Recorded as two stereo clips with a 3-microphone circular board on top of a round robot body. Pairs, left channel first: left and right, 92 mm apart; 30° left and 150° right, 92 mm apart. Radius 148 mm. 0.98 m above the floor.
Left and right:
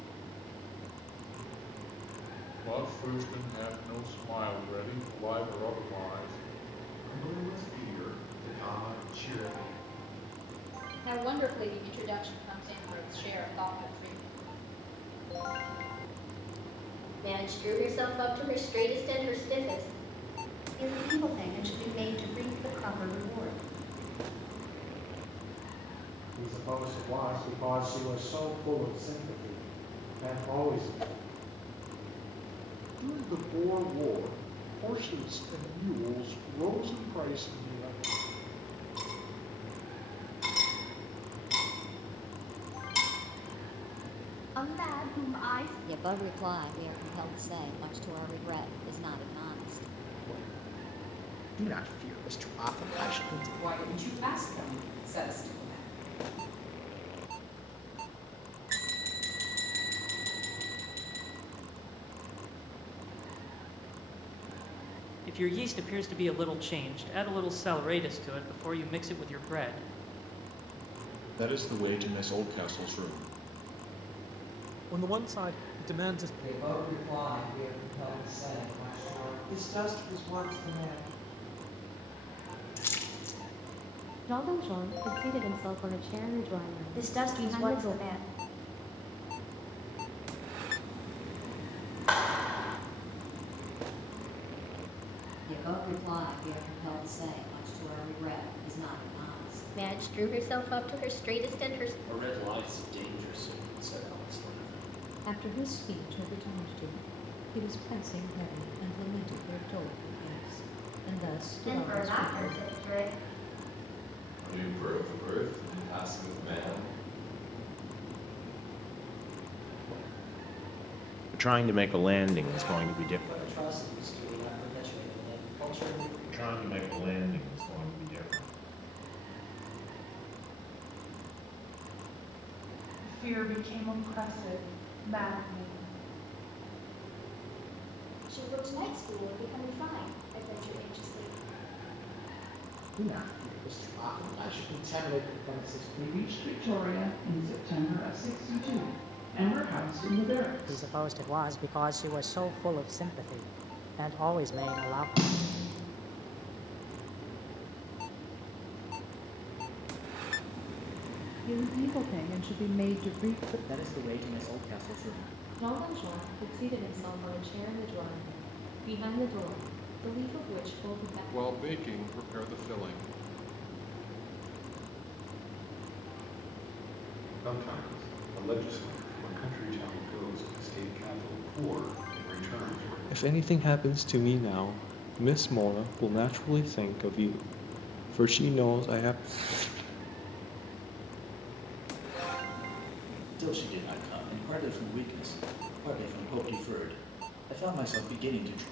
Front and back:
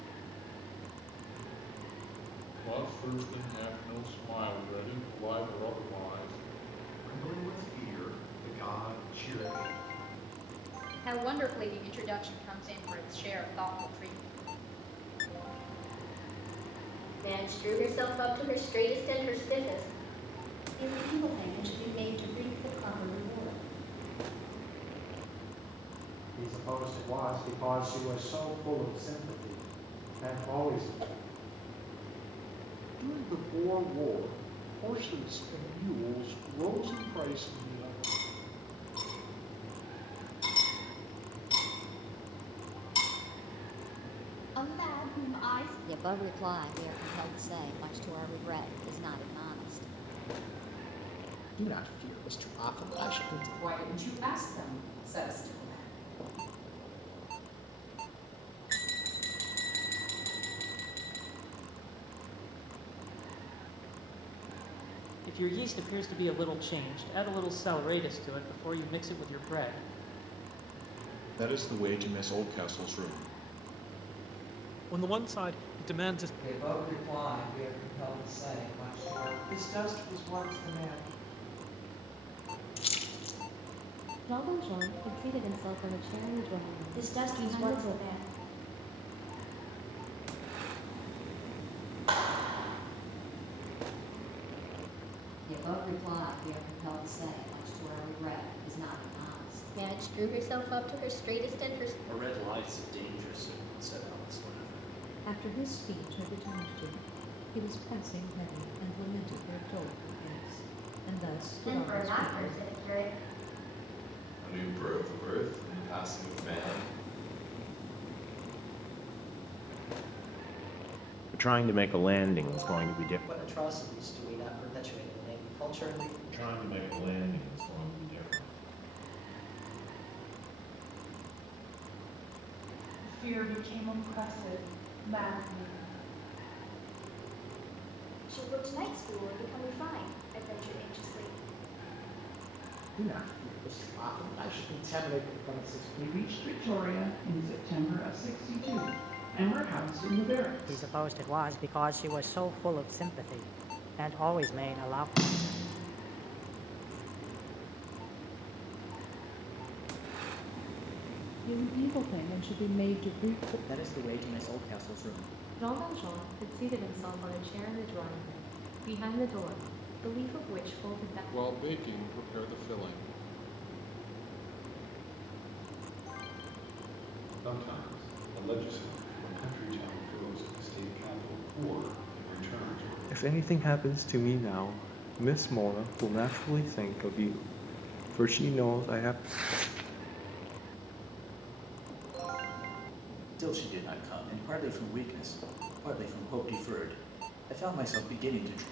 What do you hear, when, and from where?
2.6 s a man speaking: 40° left, 2.5 m
7.1 s a man speaking: 40° right, 5.5 m
11.1 s a woman speaking: 65° right, 2.5 m
17.2 s a woman speaking: 35° right, 4 m
20.8 s a woman speaking: 160° right, 4.5 m
26.4 s a man speaking: 75° right, 3.5 m
31.0 s a whoosh: 175° left, 0.9 m
33.0 s a man speaking: 120° right, 2 m
38.0 s cutlery clinking: 5° right, 2 m
44.5 s a woman speaking: 20° left, 1.8 m
45.9 s a woman speaking: 115° right, 0.8 m
51.6 s a man speaking: 5° left, 1.0 m
53.6 s a woman speaking: 105° right, 8 m
58.7 s tapping: 30° right, 2 m
65.3 s a man speaking: straight ahead, 1.4 m
71.4 s a man speaking: 110° right, 1.6 m
74.9 s a man speaking: 55° right, 0.7 m
76.4 s a woman speaking: 50° right, 6.5 m
79.5 s a woman speaking: 75° right, 7 m
82.8 s a splash: 25° left, 0.7 m
84.3 s a woman speaking: 170° right, 0.8 m
87.0 s a woman speaking: 165° right, 3 m
92.1 s a clap: 170° right, 2.5 m
95.5 s a woman speaking: 105° right, 6.5 m
99.8 s a woman speaking: 165° left, 1.6 m
102.1 s a man speaking: 100° right, 3.5 m
105.2 s a woman speaking: 55° left, 1.1 m
111.7 s a woman speaking: 105° right, 8 m
114.4 s a man speaking: 65° right, 6.5 m
121.3 s a man speaking: 5° right, 0.6 m
123.3 s a man speaking: 60° right, 5 m
126.2 s a man speaking: 165° right, 5.5 m
133.0 s a woman speaking: 125° right, 6 m
138.3 s a woman speaking: 50° right, 3 m
143.0 s a man speaking: 85° right, 1.9 m
146.0 s a woman speaking: 80° right, 9.5 m
150.7 s a man speaking: 90° right, 0.6 m
155.2 s a snare drum: 55° right, 2.5 m
161.5 s a woman speaking: 10° left, 0.7 m
163.7 s a man speaking: 30° right, 1.0 m
165.6 s a woman speaking: 75° right, 1.7 m
171.3 s a man speaking: 10° left, 1.4 m
177.4 s a man speaking: 145° right, 5 m
183.1 s a man speaking: 95° left, 0.5 m
189.2 s tearing paper: 70° right, 0.6 m
193.4 s a man speaking: 90° right, 2.5 m